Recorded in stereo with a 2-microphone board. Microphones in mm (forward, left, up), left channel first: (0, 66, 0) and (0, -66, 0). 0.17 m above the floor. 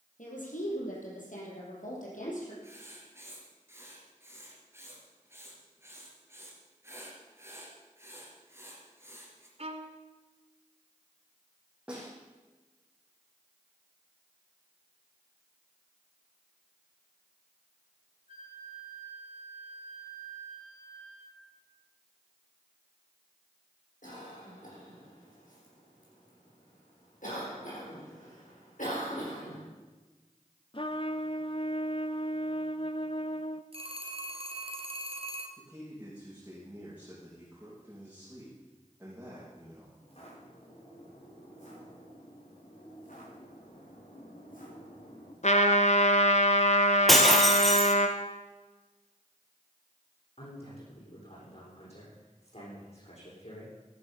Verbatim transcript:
It was he who lifted the standard of revolt against her. Kakegitsu stayed near, said that he croaked in his sleep. And that, you know. Undoubtedly, replied Dawn Hunter, stamping his crutch with fury.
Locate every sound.
0.2 s a woman speaking: 75° left (ahead or behind), 5 m
2.6 s writing: 20° right (ahead or behind), 3 m
9.6 s a violin: 50° right (ahead or behind), 1.3 m
11.9 s a snare drum: 10° right (ahead or behind), 7 m
18.3 s a flute: 60° left (ahead or behind), 8 m
24.0 s a cough: 80° left, 8.5 m
30.7 s a trumpet: 45° left (ahead or behind), 0.6 m
33.7 s a phone ringing: 45° right (ahead or behind), 2.0 m
35.6 s a man speaking: 15° right (ahead or behind), 7.5 m
40.0 s footsteps: 50° left (ahead or behind), 9 m; by 45.3 s 85° left, 6.5 m
45.4 s a trumpet: 60° left (ahead or behind), 1.2 m
47.1 s breaking glass: centre (ahead or behind), 1.6 m
50.4 s a man speaking: 55° left (ahead or behind), 9 m